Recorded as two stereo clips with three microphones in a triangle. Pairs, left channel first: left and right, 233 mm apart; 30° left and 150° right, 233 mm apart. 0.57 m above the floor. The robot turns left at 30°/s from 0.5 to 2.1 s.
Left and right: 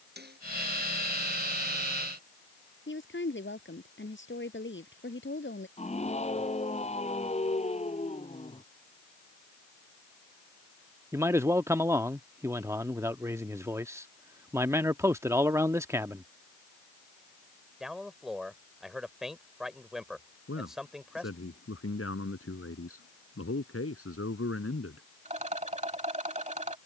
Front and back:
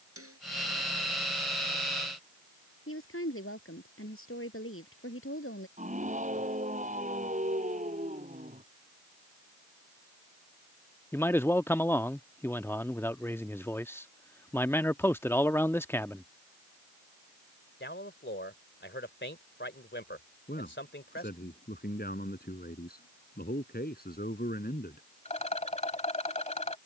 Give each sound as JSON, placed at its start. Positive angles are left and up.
{"t": 0.2, "sound": "a snare drum", "azimuth_deg": -135}
{"t": 2.9, "sound": "a woman speaking", "azimuth_deg": 55}
{"t": 5.8, "sound": "a scream", "azimuth_deg": 150}
{"t": 11.1, "sound": "a man speaking", "azimuth_deg": -35}
{"t": 17.8, "sound": "a man speaking", "azimuth_deg": 0}
{"t": 20.5, "sound": "a man speaking", "azimuth_deg": 80}
{"t": 25.2, "sound": "a rattle", "azimuth_deg": -30}